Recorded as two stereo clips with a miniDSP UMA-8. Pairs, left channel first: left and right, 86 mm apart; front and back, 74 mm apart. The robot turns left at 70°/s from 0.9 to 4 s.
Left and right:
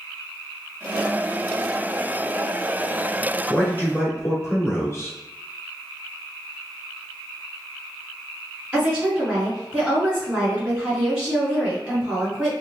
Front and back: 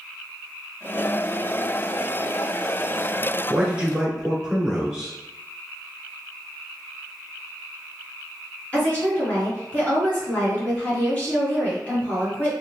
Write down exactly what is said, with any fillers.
Why did you write poor Primrose? As I turned away, they almost collided with Hideyoshi O'Leary and Paula Quinn.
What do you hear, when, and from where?
3.5 s a man speaking: 145° left, 1.3 m; by 5.2 s 110° left, 1.3 m
8.7 s a woman speaking: 30° right, 1.6 m